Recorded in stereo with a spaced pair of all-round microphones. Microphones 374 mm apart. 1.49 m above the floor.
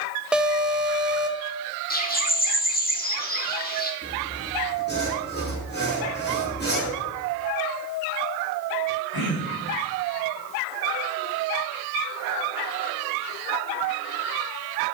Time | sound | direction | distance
0.3 | an alarm | centre (ahead or behind) | 0.9 m
1.9 | a bird | 25° left (ahead or behind) | 1.6 m
4.0 | sawing | 25° left (ahead or behind) | 6 m
9.1 | throat clearing | 65° left (ahead or behind) | 6 m